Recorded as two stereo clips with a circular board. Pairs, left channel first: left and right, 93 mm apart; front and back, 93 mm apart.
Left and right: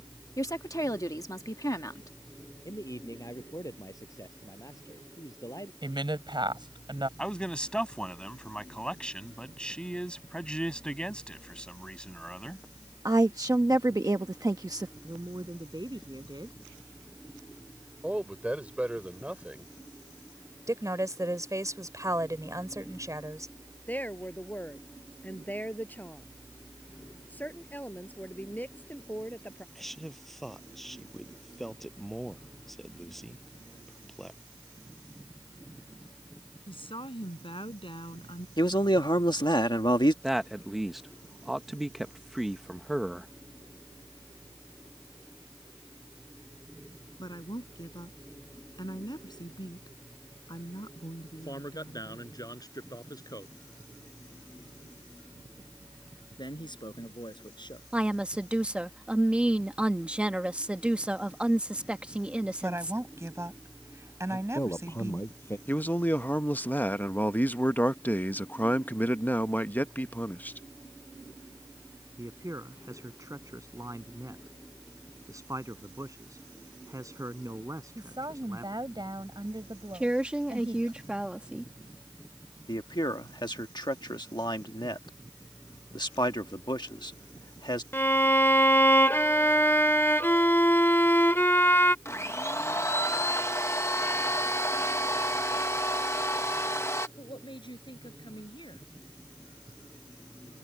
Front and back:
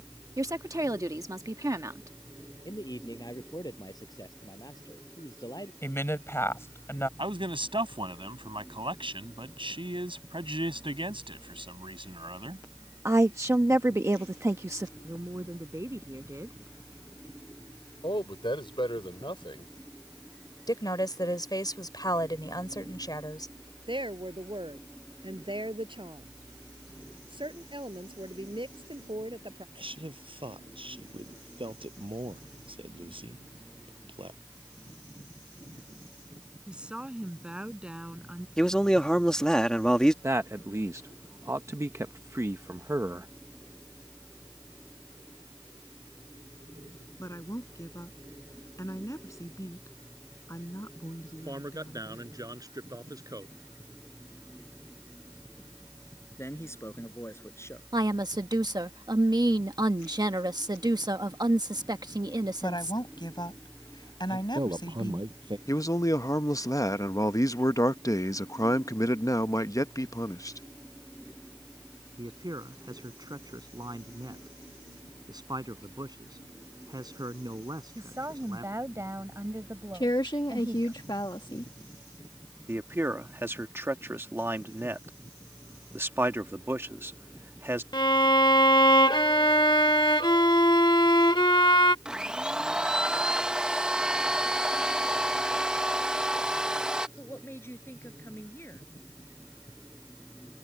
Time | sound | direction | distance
0.4 | a woman speaking | 135° left | ?
2.6 | a man speaking | 40° left | ?
5.8 | a woman speaking | 60° right | ?
7.2 | a man speaking | 170° left | ?
13.1 | a woman speaking | 130° right | ?
15.0 | a woman speaking | 125° right | ?
18.0 | a man speaking | 15° right | ?
20.7 | a woman speaking | 40° right | ?
23.9 | a woman speaking | 160° left | ?
29.8 | a man speaking | straight behind | ?
36.7 | a woman speaking | 100° left | ?
38.6 | a man speaking | 80° left | ?
40.2 | a man speaking | 175° right | ?
47.2 | a woman speaking | 55° left | ?
51.4 | a man speaking | 135° left | ?
56.4 | a man speaking | 60° left | ?
57.9 | a woman speaking | 165° right | ?
62.6 | a woman speaking | 30° right | ?
64.3 | a man speaking | 150° left | ?
65.7 | a man speaking | 30° left | ?
72.2 | a man speaking | 140° right | ?
78.0 | a woman speaking | 125° right | ?
79.9 | a woman speaking | 15° right | ?
82.7 | a man speaking | 120° left | ?
87.9 | a violin | 25° left | ?
92.0 | a blender | 105° left | ?
97.2 | a woman speaking | 65° left | ?